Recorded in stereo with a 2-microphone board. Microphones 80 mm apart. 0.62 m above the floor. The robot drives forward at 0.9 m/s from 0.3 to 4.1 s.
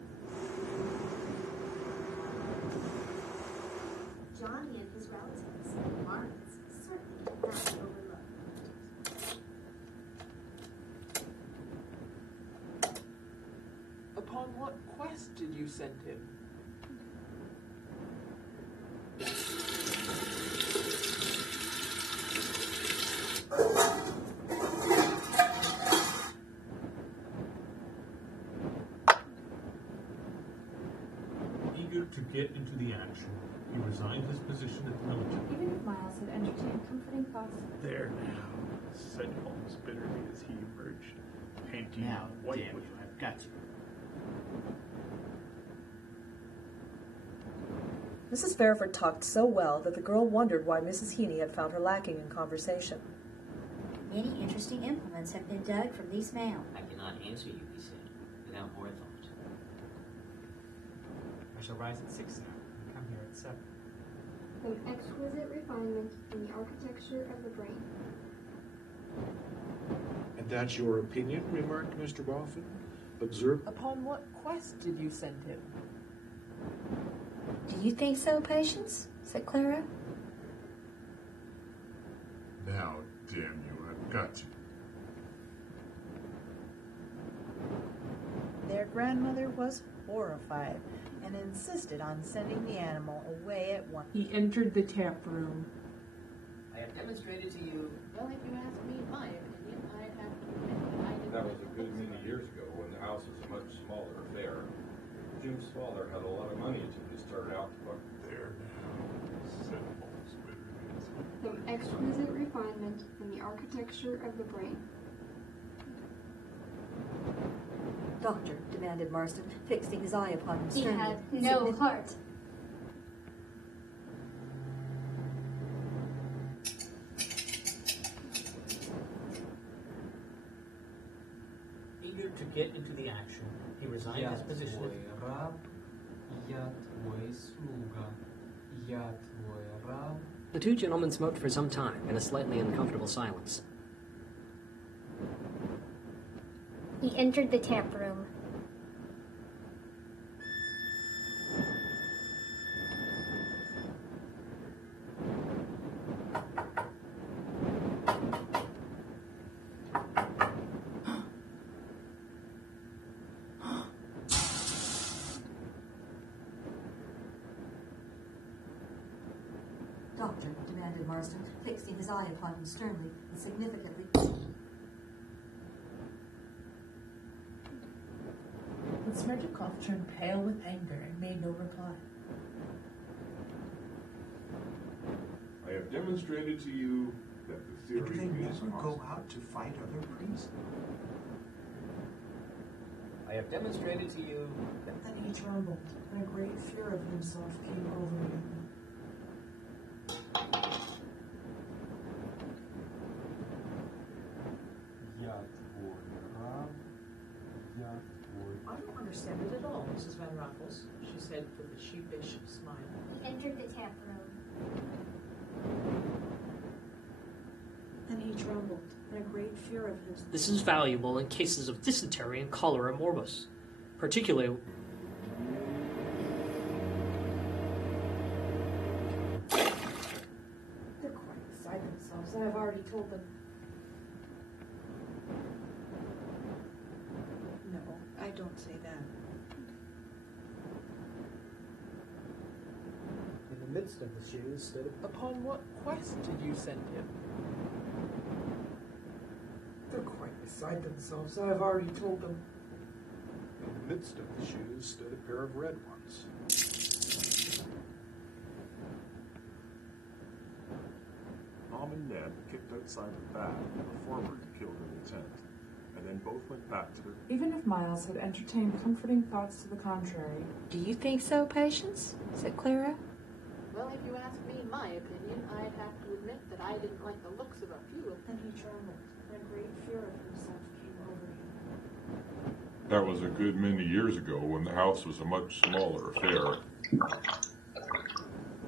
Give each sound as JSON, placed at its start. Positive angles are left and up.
{"t": 4.3, "sound": "a woman speaking", "side_deg": 65, "distance_m": 3.5}
{"t": 7.3, "sound": "keys jangling", "side_deg": -40, "distance_m": 1.0}
{"t": 14.2, "sound": "a woman speaking", "side_deg": 0, "distance_m": 1.6}
{"t": 19.2, "sound": "a running tap", "side_deg": 0, "distance_m": 1.0}
{"t": 23.5, "sound": "dishes clattering", "side_deg": -50, "distance_m": 1.0}
{"t": 29.1, "sound": "a clap", "side_deg": -30, "distance_m": 0.5}
{"t": 31.7, "sound": "a man speaking", "side_deg": -50, "distance_m": 1.9}
{"t": 35.5, "sound": "a woman speaking", "side_deg": -30, "distance_m": 1.3}
{"t": 37.8, "sound": "a man speaking", "side_deg": -10, "distance_m": 1.0}
{"t": 42.0, "sound": "a man speaking", "side_deg": 25, "distance_m": 1.0}
{"t": 48.3, "sound": "a woman speaking", "side_deg": 40, "distance_m": 0.6}
{"t": 54.1, "sound": "a woman speaking", "side_deg": -40, "distance_m": 1.4}
{"t": 56.7, "sound": "a man speaking", "side_deg": -20, "distance_m": 4.0}
{"t": 61.5, "sound": "a man speaking", "side_deg": -40, "distance_m": 2.0}
{"t": 64.6, "sound": "a woman speaking", "side_deg": 30, "distance_m": 5.0}
{"t": 70.4, "sound": "a man speaking", "side_deg": -10, "distance_m": 1.4}
{"t": 73.7, "sound": "a woman speaking", "side_deg": -35, "distance_m": 0.7}
{"t": 77.7, "sound": "a woman speaking", "side_deg": 30, "distance_m": 0.7}
{"t": 82.6, "sound": "a man speaking", "side_deg": -50, "distance_m": 1.8}
{"t": 88.6, "sound": "a woman speaking", "side_deg": -30, "distance_m": 0.6}
{"t": 94.1, "sound": "a woman speaking", "side_deg": -50, "distance_m": 1.0}
{"t": 96.7, "sound": "a man speaking", "side_deg": 30, "distance_m": 5.0}
{"t": 98.1, "sound": "a woman speaking", "side_deg": 15, "distance_m": 4.5}
{"t": 101.3, "sound": "a man speaking", "side_deg": 30, "distance_m": 4.5}
{"t": 108.2, "sound": "a man speaking", "side_deg": 0, "distance_m": 3.0}
{"t": 111.4, "sound": "a woman speaking", "side_deg": 5, "distance_m": 5.5}
{"t": 118.2, "sound": "a woman speaking", "side_deg": -25, "distance_m": 1.3}
{"t": 120.7, "sound": "a woman speaking", "side_deg": 35, "distance_m": 4.0}
{"t": 124.1, "sound": "a microwave", "side_deg": 70, "distance_m": 0.9}
{"t": 126.7, "sound": "scissors", "side_deg": 15, "distance_m": 2.0}
{"t": 132.0, "sound": "a man speaking", "side_deg": 40, "distance_m": 2.5}
{"t": 134.0, "sound": "a man speaking", "side_deg": -10, "distance_m": 6.0}
{"t": 140.5, "sound": "a man speaking", "side_deg": -15, "distance_m": 0.5}
{"t": 147.0, "sound": "a woman speaking", "side_deg": -30, "distance_m": 0.7}
{"t": 150.4, "sound": "a violin", "side_deg": 10, "distance_m": 4.0}
{"t": 156.3, "sound": "knocking", "side_deg": 0, "distance_m": 3.5}
{"t": 161.1, "sound": "a gasp", "side_deg": -30, "distance_m": 0.9}
{"t": 164.3, "sound": "frying", "side_deg": 5, "distance_m": 5.5}
{"t": 170.2, "sound": "a woman speaking", "side_deg": 45, "distance_m": 3.5}
{"t": 174.1, "sound": "a thud", "side_deg": -65, "distance_m": 0.5}
{"t": 179.1, "sound": "a woman speaking", "side_deg": 45, "distance_m": 1.5}
{"t": 185.6, "sound": "a man speaking", "side_deg": 5, "distance_m": 4.0}
{"t": 187.9, "sound": "a man speaking", "side_deg": -15, "distance_m": 4.0}
{"t": 193.3, "sound": "a man speaking", "side_deg": -45, "distance_m": 1.6}
{"t": 195.0, "sound": "a woman speaking", "side_deg": 45, "distance_m": 4.0}
{"t": 200.1, "sound": "a dropped coin", "side_deg": 60, "distance_m": 1.7}
{"t": 205.0, "sound": "a man speaking", "side_deg": 60, "distance_m": 3.5}
{"t": 208.7, "sound": "a woman speaking", "side_deg": 15, "distance_m": 6.0}
{"t": 213.1, "sound": "a woman speaking", "side_deg": 35, "distance_m": 4.0}
{"t": 218.1, "sound": "a woman speaking", "side_deg": 5, "distance_m": 6.0}
{"t": 220.3, "sound": "a man speaking", "side_deg": 5, "distance_m": 0.7}
{"t": 224.7, "sound": "a microwave", "side_deg": -15, "distance_m": 0.5}
{"t": 229.5, "sound": "a splash", "side_deg": -5, "distance_m": 1.0}
{"t": 231.0, "sound": "a woman speaking", "side_deg": 25, "distance_m": 5.0}
{"t": 237.6, "sound": "a woman speaking", "side_deg": -10, "distance_m": 2.0}
{"t": 243.5, "sound": "a man speaking", "side_deg": -50, "distance_m": 1.4}
{"t": 245.0, "sound": "a woman speaking", "side_deg": -30, "distance_m": 0.6}
{"t": 249.9, "sound": "a woman speaking", "side_deg": 25, "distance_m": 6.0}
{"t": 253.6, "sound": "a man speaking", "side_deg": -20, "distance_m": 1.5}
{"t": 256.5, "sound": "crumpling", "side_deg": -25, "distance_m": 1.1}
{"t": 261.7, "sound": "a man speaking", "side_deg": -40, "distance_m": 0.8}
{"t": 267.3, "sound": "a woman speaking", "side_deg": 35, "distance_m": 1.9}
{"t": 270.7, "sound": "a woman speaking", "side_deg": -25, "distance_m": 0.7}
{"t": 273.7, "sound": "a woman speaking", "side_deg": 20, "distance_m": 6.0}
{"t": 278.2, "sound": "a woman speaking", "side_deg": 10, "distance_m": 1.8}
{"t": 282.9, "sound": "a man speaking", "side_deg": -20, "distance_m": 0.9}
{"t": 285.6, "sound": "a gasp", "side_deg": 65, "distance_m": 1.0}